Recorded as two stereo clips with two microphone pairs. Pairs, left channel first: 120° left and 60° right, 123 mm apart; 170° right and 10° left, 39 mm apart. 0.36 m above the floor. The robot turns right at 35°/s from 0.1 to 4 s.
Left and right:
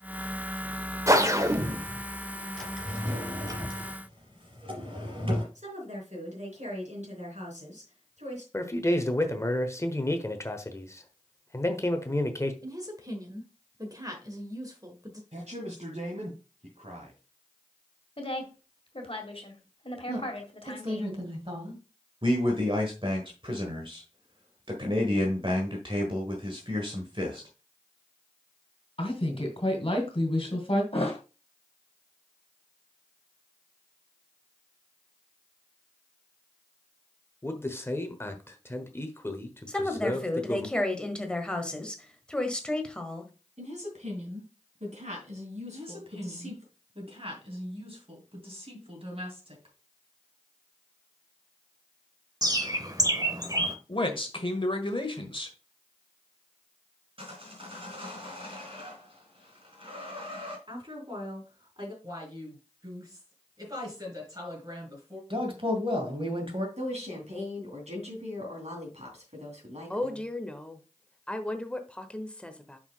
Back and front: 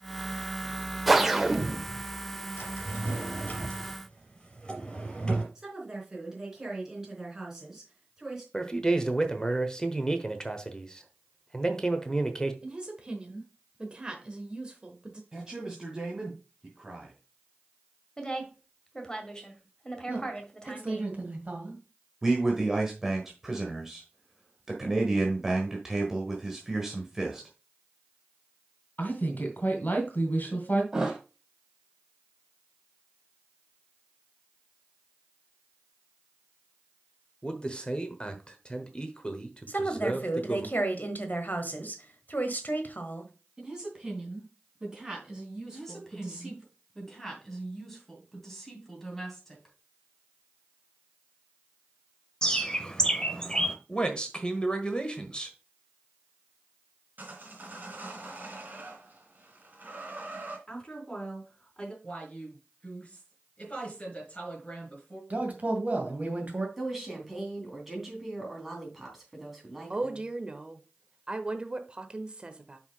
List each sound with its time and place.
1.1 s a whoosh: 75° right, 0.7 m; by 2.1 s 40° right, 0.7 m
2.6 s a drawer: 155° right, 4.5 m; by 5.5 s 105° right, 4.5 m
5.5 s a woman speaking: 70° right, 3.5 m
8.5 s a man speaking: 145° left, 1.0 m
12.6 s a woman speaking: 35° right, 1.5 m
15.3 s a man speaking: 60° right, 1.8 m
18.2 s a woman speaking: 125° left, 1.9 m
20.1 s a woman speaking: 35° right, 1.9 m
22.2 s a man speaking: 65° right, 1.4 m
29.0 s a woman speaking: 155° left, 2.5 m
30.9 s a thud: 80° left, 2 m
37.4 s a man speaking: 160° left, 1.2 m
39.7 s a woman speaking: 160° right, 1.4 m
43.6 s a woman speaking: 60° right, 3 m
45.7 s a woman speaking: 90° right, 3 m
52.4 s a bird: 110° right, 1.0 m
53.9 s a man speaking: 135° left, 1.4 m
57.2 s sawing: 25° right, 3 m
60.7 s a woman speaking: 100° right, 4 m
62.0 s a woman speaking: 115° right, 3.5 m
65.3 s a man speaking: 30° right, 2.5 m
66.8 s a woman speaking: 75° right, 3.5 m
69.9 s a woman speaking: 45° left, 0.9 m